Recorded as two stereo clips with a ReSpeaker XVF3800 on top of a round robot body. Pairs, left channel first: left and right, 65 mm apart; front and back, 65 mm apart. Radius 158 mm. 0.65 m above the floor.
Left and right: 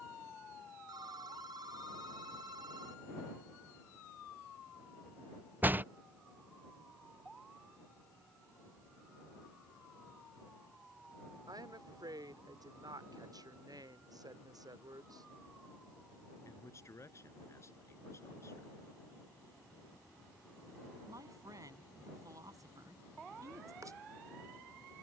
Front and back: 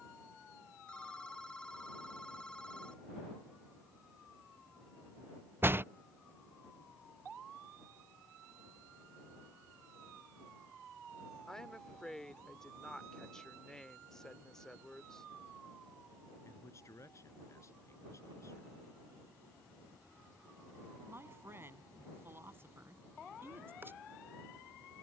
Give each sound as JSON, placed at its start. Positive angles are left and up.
{"t": 0.9, "sound": "a phone ringing", "azimuth_deg": -80}
{"t": 5.6, "sound": "a door slam", "azimuth_deg": -140}
{"t": 11.5, "sound": "a woman speaking", "azimuth_deg": -80}
{"t": 16.4, "sound": "a man speaking", "azimuth_deg": 45}
{"t": 21.1, "sound": "a man speaking", "azimuth_deg": -125}
{"t": 23.8, "sound": "a rattle", "azimuth_deg": -125}